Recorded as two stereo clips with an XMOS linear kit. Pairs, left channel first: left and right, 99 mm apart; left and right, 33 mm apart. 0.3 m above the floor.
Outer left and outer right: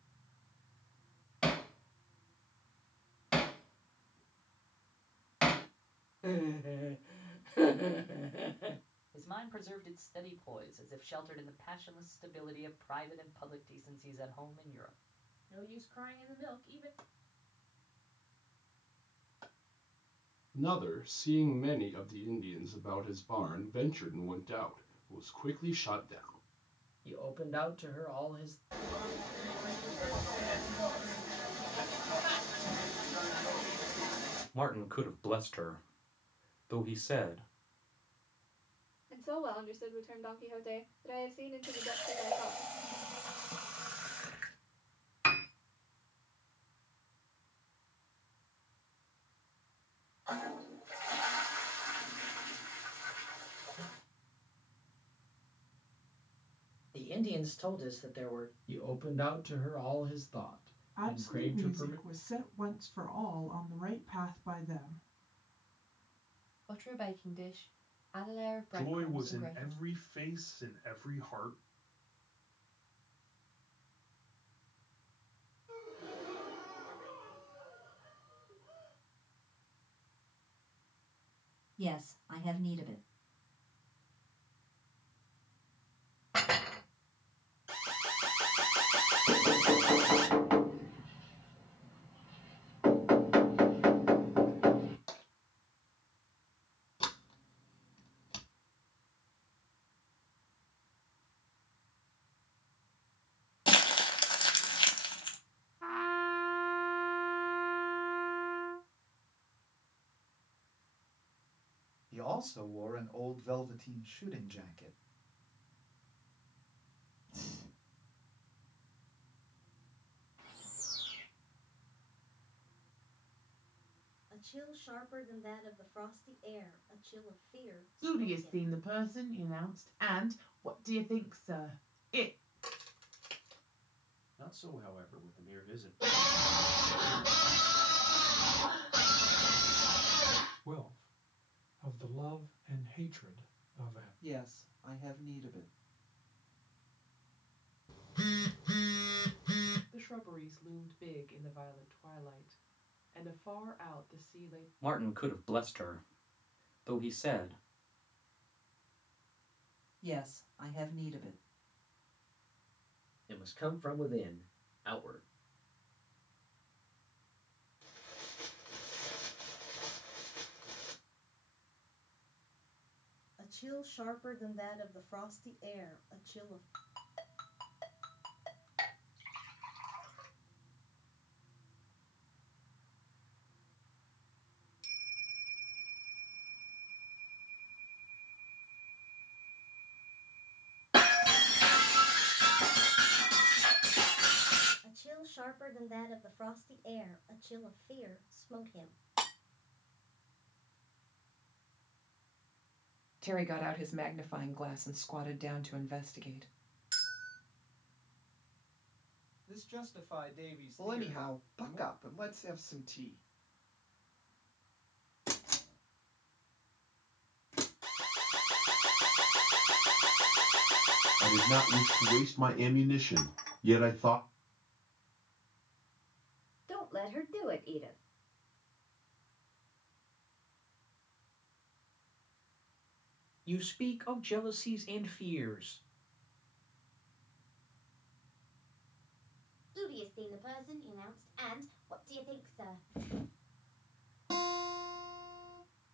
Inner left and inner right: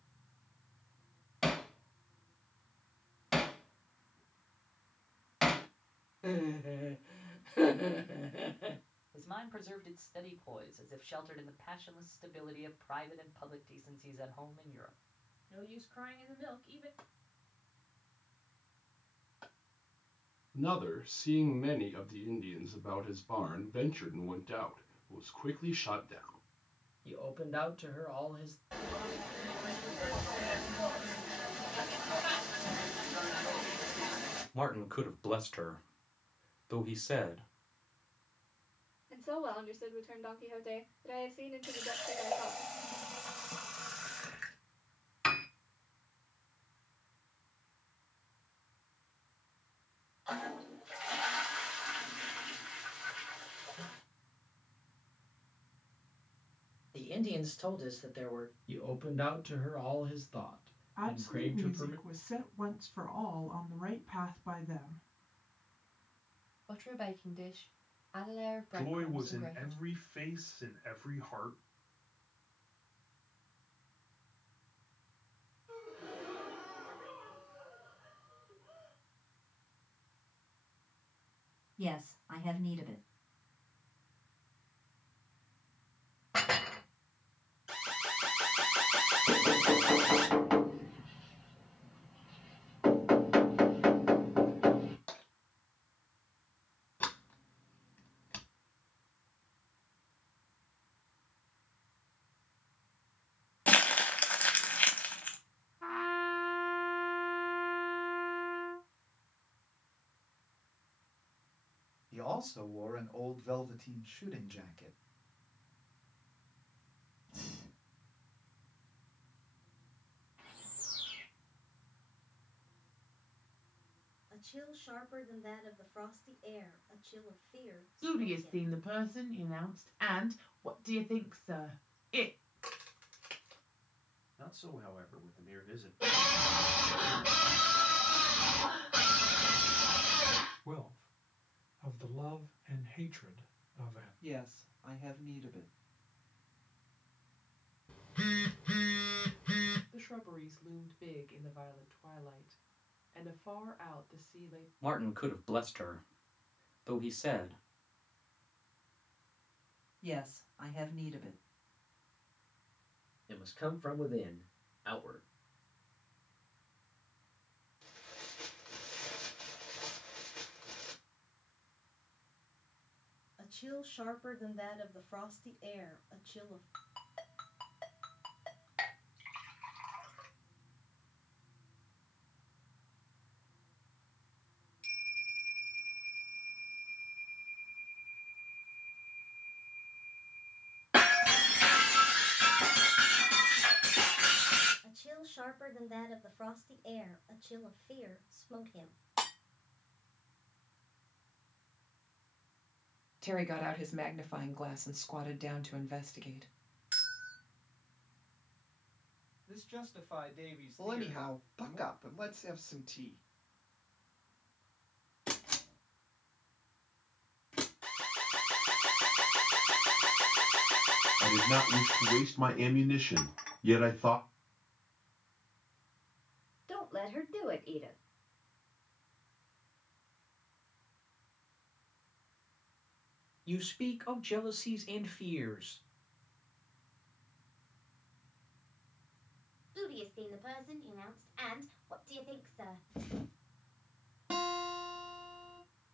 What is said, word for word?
His mind preserved its steady poise, as if sheltered in the passionless stability of private and public decencies at home in Europe. No use crying in the milk, even... Another, seeing many of the Indians about his barn, ventured and went out, but was quickly shot down. He opened out to her all his... Martin could have blessed her, though he said, "And so well understood," returned Don Quixote, "that I have seen into the depths of thy thoughts." The Indians told us that there were... He opened out to her all his thought. Absolute music permi- was set once for all on the right path by them. Butter a baking dish, add a layer of bread crumbs. Joy was in every face, in every heart. Yes, I have need of it. He also wore an old velveteen shooting jacket. A chill sharper than that of the frosty air, a chill of fear. Julius seen the person, he announced, and what do you think, sir? It. Not so, however, with the mere visit. Twelve. Of the love and hatred of it. Yes, I have need of it. The shrubberies loomed big in the violet twilight, and afar out the sea lay... Martin could have blessed her, though he said, "Yes, I have need of it." It must come from within, outward. A chill sharper than that of the frosty air, a chill of... A chill sharper than that of the frosty air, a chill of fear, smote him. Terry got out his magnifying glass and squatted down to investigate. This justified Davy's theory. Well, anyhow, buck up and let's have some tea. I did not wish to waste my ammunition, yet I thought... Don't let her do it, Edith. You speak of jealousies and fears. Julius seen the person, he announced, and what do you think, sir?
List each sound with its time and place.
1.4 s hammering: 10° left (ahead or behind), 0.7 m
6.2 s laughter: 20° left (ahead or behind), 0.9 m
9.1 s a man speaking: 25° left (ahead or behind), 1.7 m
15.5 s a woman speaking: 25° right (ahead or behind), 1.4 m
17.0 s chopping: 30° right (ahead or behind), 2 m
20.5 s a man speaking: 40° left (ahead or behind), 1.4 m
27.1 s a man speaking: 5° left (ahead or behind), 1.6 m
28.7 s frying: 30° right (ahead or behind), 2 m
34.5 s a man speaking: 15° left (ahead or behind), 0.9 m
39.1 s a woman speaking: 20° left (ahead or behind), 1.1 m
41.6 s a running tap: 10° right (ahead or behind), 0.9 m
45.2 s a piano: 20° left (ahead or behind), 0.6 m
50.3 s a toilet flushing: 25° right (ahead or behind), 0.8 m
56.9 s a man speaking: 15° left (ahead or behind), 1.4 m
58.7 s a man speaking: 35° left (ahead or behind), 1.9 m
61.0 s a woman speaking: 50° right (ahead or behind), 2.5 m
66.7 s a woman speaking: 5° left (ahead or behind), 1.4 m
68.7 s a man speaking: 50° right (ahead or behind), 1.7 m
75.7 s a gasp: 50° right (ahead or behind), 2 m
81.8 s a woman speaking: 65° right (ahead or behind), 2.0 m
86.3 s dishes clattering: 5° right (ahead or behind), 0.7 m
87.7 s an alarm: 25° right (ahead or behind), 1.6 m
89.3 s knocking: 15° right (ahead or behind), 1.7 m
95.1 s tapping: 35° left (ahead or behind), 1.5 m
97.0 s a sliding door: 65° left (ahead or behind), 0.8 m
103.7 s crumpling: 55° left (ahead or behind), 0.5 m
105.8 s a trumpet: 5° right (ahead or behind), 0.7 m
112.1 s a man speaking: 5° right (ahead or behind), 1.3 m
117.3 s breathing: 30° right (ahead or behind), 2 m
120.4 s a bird: 45° right (ahead or behind), 2.0 m
124.3 s a woman speaking: 10° right (ahead or behind), 1.5 m
128.0 s a woman speaking: 35° right (ahead or behind), 1.2 m
132.6 s a crack: 60° right (ahead or behind), 1.4 m
134.4 s a man speaking: 60° right (ahead or behind), 1.6 m
136.0 s a scream: 50° right (ahead or behind), 2 m
140.7 s a man speaking: 60° right (ahead or behind), 1.6 m
144.2 s a woman speaking: 45° right (ahead or behind), 1.4 m
147.9 s a phone buzzing: 40° left (ahead or behind), 0.7 m
149.9 s a woman speaking: 10° left (ahead or behind), 1.3 m
154.8 s a man speaking: 10° left (ahead or behind), 1.0 m
160.0 s a woman speaking: 45° right (ahead or behind), 1.4 m
163.3 s a man speaking: 5° left (ahead or behind), 1.0 m
167.8 s tearing paper: 20° left (ahead or behind), 1.2 m
173.4 s a woman speaking: 30° left (ahead or behind), 1.2 m
176.7 s a ringtone: 35° left (ahead or behind), 1.2 m
178.8 s a clink: 45° right (ahead or behind), 1.1 m
184.8 s a bell: 40° left (ahead or behind), 0.7 m
190.9 s breaking glass: 55° right (ahead or behind), 1.9 m
194.8 s a woman speaking: 25° right (ahead or behind), 1.1 m
199.2 s breaking glass: 5° right (ahead or behind), 0.8 m
203.2 s a woman speaking: 15° right (ahead or behind), 1.1 m
206.9 s a bell: 55° right (ahead or behind), 1.4 m
209.5 s a man speaking: 35° right (ahead or behind), 1.7 m
210.8 s a woman speaking: 25° left (ahead or behind), 1.2 m
215.3 s a camera shutter: 30° left (ahead or behind), 1.0 m
217.8 s an alarm: 35° left (ahead or behind), 1.4 m
221.2 s a man speaking: 50° right (ahead or behind), 1.4 m
223.2 s a clink: 40° right (ahead or behind), 1.2 m
226.7 s a woman speaking: 25° left (ahead or behind), 1.1 m
233.5 s a man speaking: 10° left (ahead or behind), 0.9 m
239.8 s a woman speaking: 50° right (ahead or behind), 2 m
242.9 s a thud: 20° left (ahead or behind), 0.6 m
244.3 s a guitar: 45° right (ahead or behind), 1.4 m